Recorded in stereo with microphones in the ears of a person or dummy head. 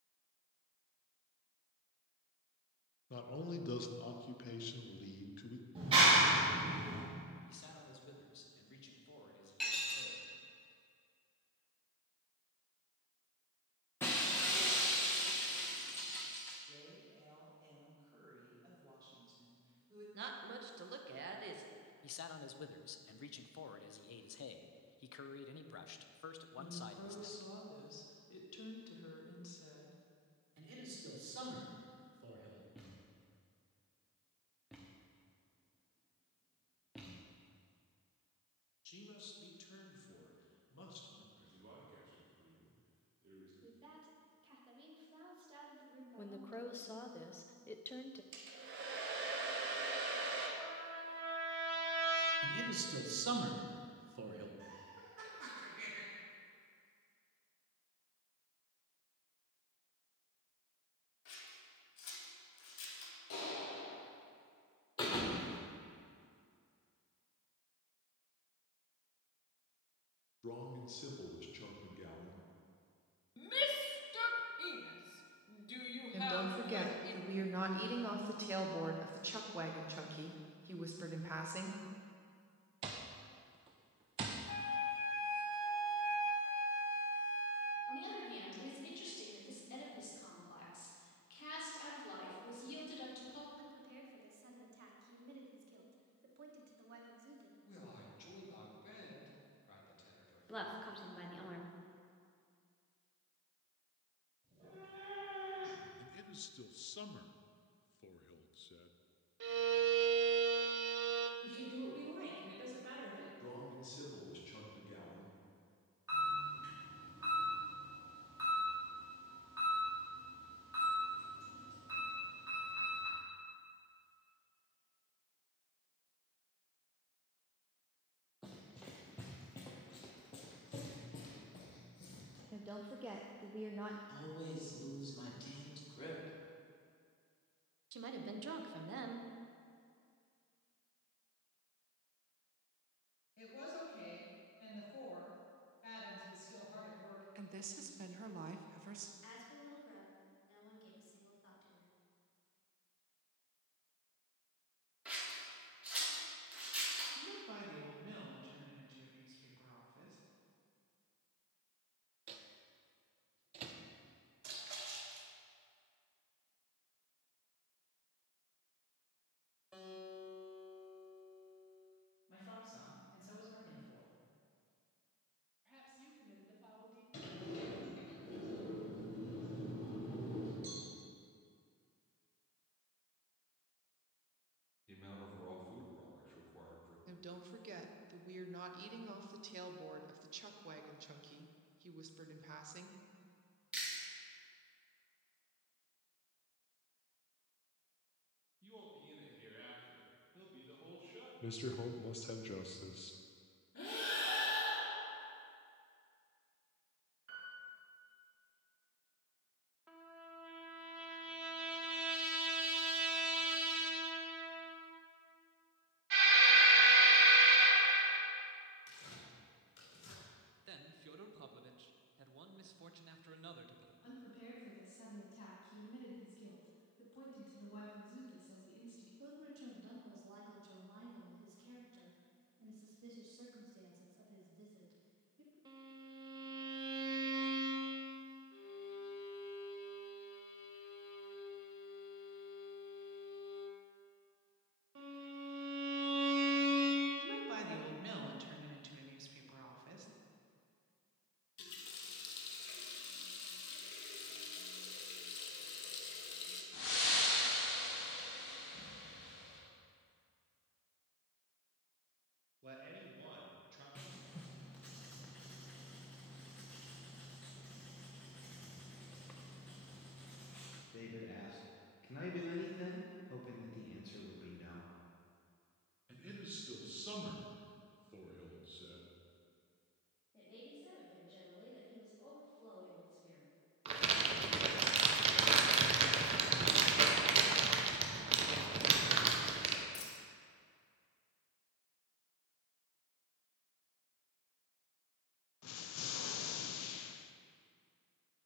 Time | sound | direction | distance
3.1 | a man speaking | 50° left (ahead or behind) | 0.9 m
5.8 | a clap | 30° right (ahead or behind) | 2.5 m
7.5 | a man speaking | 60° left (ahead or behind) | 1.6 m
9.6 | dishes clattering | 5° right (ahead or behind) | 1.3 m
14.0 | breaking glass | 10° left (ahead or behind) | 0.8 m
16.7 | a woman speaking | 25° right (ahead or behind) | 3.5 m
20.1 | a woman speaking | 60° right (ahead or behind) | 1.2 m
22.0 | a man speaking | 70° left (ahead or behind) | 0.6 m
26.6 | a woman speaking | 80° left | 1.6 m
30.6 | a man speaking | 65° right (ahead or behind) | 2.5 m
32.8 | a thud | 5° right (ahead or behind) | 1.0 m
38.9 | a man speaking | 65° left (ahead or behind) | 1.8 m
41.4 | a man speaking | 60° right (ahead or behind) | 1.7 m
43.6 | a woman speaking | 30° right (ahead or behind) | 2 m
46.2 | a woman speaking | 10° left (ahead or behind) | 0.7 m
48.3 | a hair dryer | 55° right (ahead or behind) | 1.2 m
50.6 | a trumpet | 80° right | 2.5 m
52.4 | a man speaking | 75° right (ahead or behind) | 1.2 m
54.6 | laughter | 65° right (ahead or behind) | 1.9 m
61.2 | scissors | 65° left (ahead or behind) | 2.5 m
63.3 | a clap | 80° left | 3 m
65.0 | a thud | 20° left (ahead or behind) | 1.9 m
70.4 | a man speaking | 45° left (ahead or behind) | 1.0 m
73.4 | a shout | 25° left (ahead or behind) | 0.8 m
76.1 | a woman speaking | 15° right (ahead or behind) | 1.1 m
82.8 | an alarm clock | 20° right (ahead or behind) | 0.6 m
84.5 | a flute | 55° left (ahead or behind) | 1.2 m
87.9 | a woman speaking | 45° left (ahead or behind) | 3.5 m
93.6 | a woman speaking | 50° right (ahead or behind) | 1.4 m
97.6 | a man speaking | 45° left (ahead or behind) | 3 m
100.5 | a woman speaking | centre (ahead or behind) | 1.6 m
104.4 | a cat meowing | 40° right (ahead or behind) | 4 m
106.0 | a man speaking | 60° left (ahead or behind) | 0.5 m
109.4 | a violin | 70° right (ahead or behind) | 0.7 m
111.4 | a woman speaking | 50° right (ahead or behind) | 1.7 m
113.4 | a man speaking | 45° left (ahead or behind) | 3 m
116.1 | a camera shutter | 20° right (ahead or behind) | 4 m
128.4 | running footsteps | 5° right (ahead or behind) | 2.0 m
132.5 | a woman speaking | 15° right (ahead or behind) | 0.6 m
134.1 | a woman speaking | 30° left (ahead or behind) | 3 m
137.9 | a woman speaking | 65° right (ahead or behind) | 0.8 m
143.4 | a woman speaking | 60° left (ahead or behind) | 2.5 m
147.3 | a woman speaking | 40° right (ahead or behind) | 0.7 m
149.2 | a woman speaking | 80° left | 2.5 m
155.1 | scissors | 5° right (ahead or behind) | 2.5 m
157.2 | a woman speaking | 65° right (ahead or behind) | 1.5 m
162.3 | a microwave | 40° right (ahead or behind) | 0.7 m
164.4 | a splash | 55° right (ahead or behind) | 1.6 m
169.7 | a guitar | 10° right (ahead or behind) | 1.7 m
172.3 | a man speaking | 60° left (ahead or behind) | 4 m
175.7 | a woman speaking | 5° right (ahead or behind) | 2.5 m
177.1 | a sliding door | 40° left (ahead or behind) | 4 m
180.6 | a cowbell | 15° right (ahead or behind) | 1.7 m
184.9 | a man speaking | 5° left (ahead or behind) | 3.5 m
187.1 | a woman speaking | 45° right (ahead or behind) | 0.9 m
193.7 | chewing | 5° right (ahead or behind) | 2.5 m
198.6 | a man speaking | 15° right (ahead or behind) | 2.0 m
201.4 | a man speaking | 35° left (ahead or behind) | 0.6 m
203.7 | breathing | 90° left | 4 m
207.3 | a piano | 55° right (ahead or behind) | 3.5 m
209.9 | a trumpet | 10° right (ahead or behind) | 0.9 m
216.1 | an alarm | 60° right (ahead or behind) | 2.5 m
218.9 | tearing paper | 60° left (ahead or behind) | 1.7 m
220.7 | a man speaking | 70° right (ahead or behind) | 0.8 m
224.0 | a woman speaking | 50° left (ahead or behind) | 2.0 m
229.2 | a woman speaking | 65° right (ahead or behind) | 1.6 m
235.7 | a violin | 25° right (ahead or behind) | 0.5 m
238.5 | a violin | 55° left (ahead or behind) | 0.7 m
244.9 | a violin | 65° right (ahead or behind) | 1.8 m
247.2 | a woman speaking | 70° right (ahead or behind) | 1.6 m
251.6 | a running tap | 55° left (ahead or behind) | 1.4 m
256.7 | breathing | 80° left | 2 m
262.6 | a man speaking | 55° right (ahead or behind) | 1.4 m
263.9 | writing | 10° left (ahead or behind) | 0.7 m
270.9 | a man speaking | 55° left (ahead or behind) | 1.2 m
276.1 | a man speaking | 10° right (ahead or behind) | 1.6 m
280.3 | a woman speaking | 20° left (ahead or behind) | 3 m
283.9 | crumpling | 35° right (ahead or behind) | 0.9 m
289.9 | a dropped coin | 55° left (ahead or behind) | 1.6 m
295.6 | an explosion | 75° left (ahead or behind) | 0.5 m